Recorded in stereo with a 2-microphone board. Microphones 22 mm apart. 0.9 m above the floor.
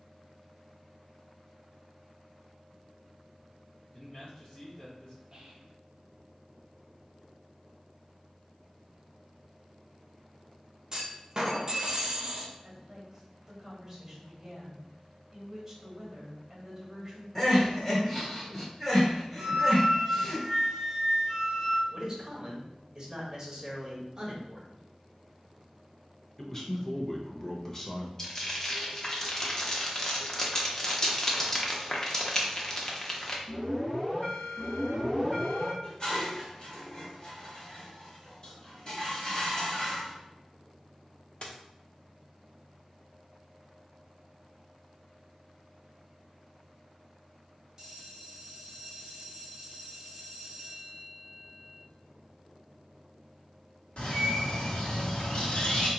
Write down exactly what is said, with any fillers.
In Master C, that this At length the conversation began, in which the weather and the diversion What is common is not necessarily unimportant. It was Smith Oldwick who broke the silence.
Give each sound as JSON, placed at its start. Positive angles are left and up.
{"t": 3.9, "sound": "a man speaking", "side_deg": 15, "distance_m": 1.6}
{"t": 5.3, "sound": "whispering", "side_deg": -40, "distance_m": 0.7}
{"t": 10.9, "sound": "a clunk", "side_deg": -30, "distance_m": 0.7}
{"t": 12.6, "sound": "a woman speaking", "side_deg": -20, "distance_m": 1.5}
{"t": 17.4, "sound": "crying", "side_deg": 5, "distance_m": 1.3}
{"t": 19.4, "sound": "a flute", "side_deg": -20, "distance_m": 0.9}
{"t": 21.9, "sound": "a man speaking", "side_deg": -30, "distance_m": 1.2}
{"t": 26.4, "sound": "a man speaking", "side_deg": 20, "distance_m": 0.6}
{"t": 28.2, "sound": "frying", "side_deg": 25, "distance_m": 0.6}
{"t": 33.5, "sound": "an alarm", "side_deg": 25, "distance_m": 2.0}
{"t": 35.8, "sound": "dishes clattering", "side_deg": 40, "distance_m": 1.7}
{"t": 41.4, "sound": "a dropped coin", "side_deg": 55, "distance_m": 0.6}
{"t": 47.8, "sound": "a bell", "side_deg": -30, "distance_m": 1.6}
{"t": 54.0, "sound": "a bird", "side_deg": 60, "distance_m": 1.1}